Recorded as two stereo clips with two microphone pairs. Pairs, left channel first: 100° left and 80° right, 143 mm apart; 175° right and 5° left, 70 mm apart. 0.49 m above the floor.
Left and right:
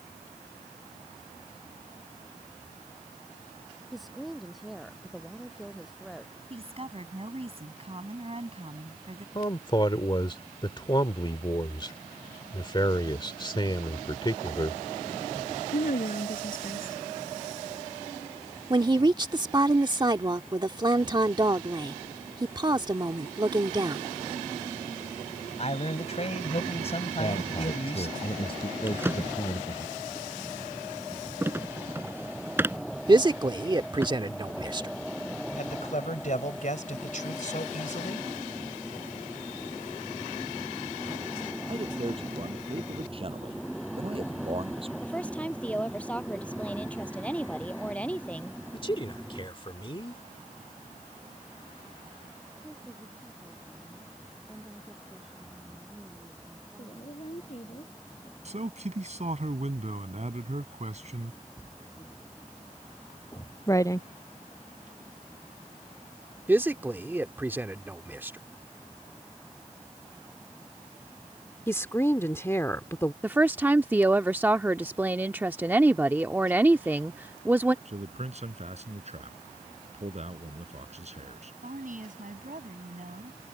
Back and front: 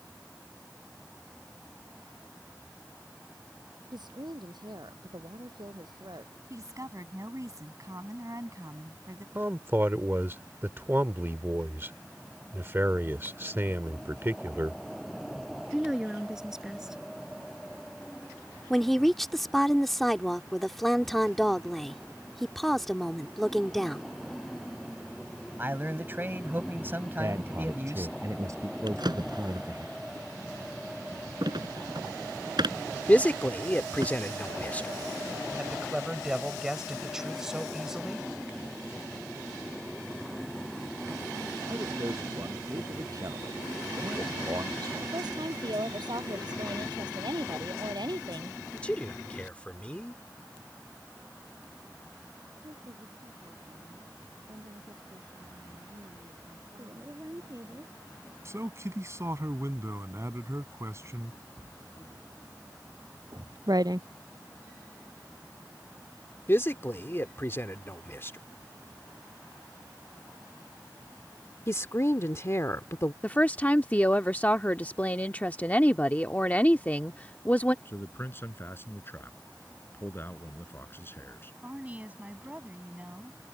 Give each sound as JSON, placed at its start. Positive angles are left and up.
{"t": 3.9, "sound": "a woman speaking", "azimuth_deg": 10}
{"t": 6.5, "sound": "a woman speaking", "azimuth_deg": -35}
{"t": 9.3, "sound": "a man speaking", "azimuth_deg": 55}
{"t": 15.7, "sound": "a woman speaking", "azimuth_deg": 85}
{"t": 18.7, "sound": "a woman speaking", "azimuth_deg": -90}
{"t": 25.6, "sound": "a man speaking", "azimuth_deg": 65}
{"t": 27.2, "sound": "a man speaking", "azimuth_deg": 50}
{"t": 28.9, "sound": "a drawer", "azimuth_deg": -5}
{"t": 33.1, "sound": "a man speaking", "azimuth_deg": -115}
{"t": 35.6, "sound": "a man speaking", "azimuth_deg": 85}
{"t": 41.7, "sound": "a man speaking", "azimuth_deg": -30}
{"t": 45.0, "sound": "a woman speaking", "azimuth_deg": 20}
{"t": 48.7, "sound": "a man speaking", "azimuth_deg": 120}
{"t": 52.6, "sound": "a woman speaking", "azimuth_deg": 10}
{"t": 56.8, "sound": "a woman speaking", "azimuth_deg": 55}
{"t": 58.5, "sound": "a man speaking", "azimuth_deg": -45}
{"t": 61.6, "sound": "writing", "azimuth_deg": 35}
{"t": 66.5, "sound": "a man speaking", "azimuth_deg": -145}
{"t": 71.7, "sound": "a woman speaking", "azimuth_deg": 165}
{"t": 73.2, "sound": "a woman speaking", "azimuth_deg": -135}
{"t": 77.8, "sound": "a man speaking", "azimuth_deg": -115}
{"t": 81.6, "sound": "a woman speaking", "azimuth_deg": -65}